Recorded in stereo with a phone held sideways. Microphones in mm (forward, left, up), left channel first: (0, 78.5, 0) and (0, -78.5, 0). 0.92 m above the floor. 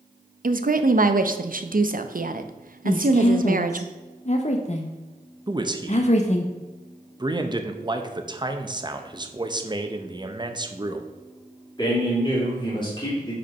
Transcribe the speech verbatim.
It was greatly my wish that he should do so, he added, as He's soon as his marriage... Everything. Who is he? Everything. Brienne didn't like the tiny sound his voice made in the immense room. Banion knew he must keep the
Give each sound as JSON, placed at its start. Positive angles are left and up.
{"t": 0.4, "sound": "a woman speaking", "side_deg": -65, "distance_m": 0.5}
{"t": 2.9, "sound": "a woman speaking", "side_deg": 45, "distance_m": 0.6}
{"t": 5.5, "sound": "a man speaking", "side_deg": -30, "distance_m": 0.6}
{"t": 11.8, "sound": "a man speaking", "side_deg": 30, "distance_m": 2.5}